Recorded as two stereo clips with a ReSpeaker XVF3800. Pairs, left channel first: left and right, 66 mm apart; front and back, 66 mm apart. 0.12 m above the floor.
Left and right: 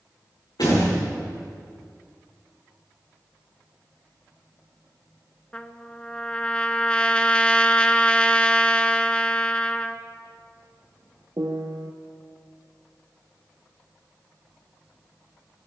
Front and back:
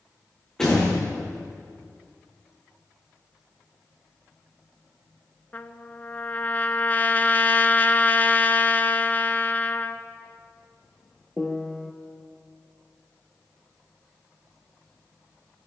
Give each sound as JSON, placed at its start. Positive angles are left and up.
{"t": 0.6, "sound": "a door slam", "azimuth_deg": 80, "distance_m": 8.0}
{"t": 5.5, "sound": "a trumpet", "azimuth_deg": 30, "distance_m": 0.6}
{"t": 11.4, "sound": "a piano", "azimuth_deg": -90, "distance_m": 1.1}